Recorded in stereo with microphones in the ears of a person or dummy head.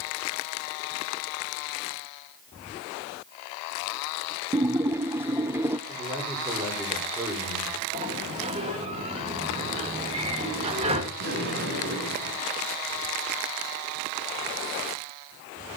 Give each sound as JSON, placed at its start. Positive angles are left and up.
{"t": 4.5, "sound": "a splash", "side_deg": -10, "distance_m": 0.7}
{"t": 5.9, "sound": "a man speaking", "side_deg": -10, "distance_m": 6.5}
{"t": 7.9, "sound": "a sliding door", "side_deg": -30, "distance_m": 4.5}
{"t": 11.1, "sound": "an explosion", "side_deg": -55, "distance_m": 6.5}